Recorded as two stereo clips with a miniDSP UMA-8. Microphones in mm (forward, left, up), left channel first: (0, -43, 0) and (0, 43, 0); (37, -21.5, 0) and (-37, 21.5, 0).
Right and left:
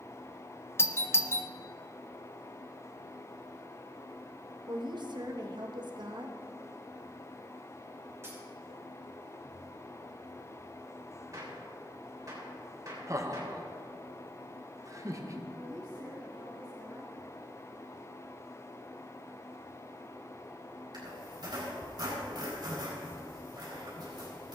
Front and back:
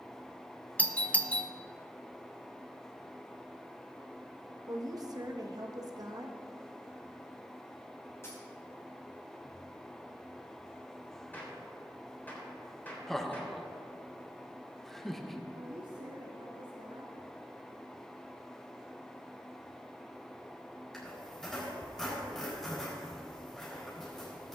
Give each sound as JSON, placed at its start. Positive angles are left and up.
{"t": 0.8, "sound": "a doorbell", "azimuth_deg": -80, "distance_m": 0.6}
{"t": 4.7, "sound": "a woman speaking", "azimuth_deg": 115, "distance_m": 1.3}
{"t": 8.2, "sound": "a dropped coin", "azimuth_deg": 30, "distance_m": 3.5}
{"t": 11.3, "sound": "a gunshot", "azimuth_deg": 40, "distance_m": 3.0}
{"t": 13.1, "sound": "laughter", "azimuth_deg": 55, "distance_m": 1.1}
{"t": 15.5, "sound": "a woman speaking", "azimuth_deg": 160, "distance_m": 1.8}
{"t": 20.9, "sound": "a squeak", "azimuth_deg": 55, "distance_m": 4.5}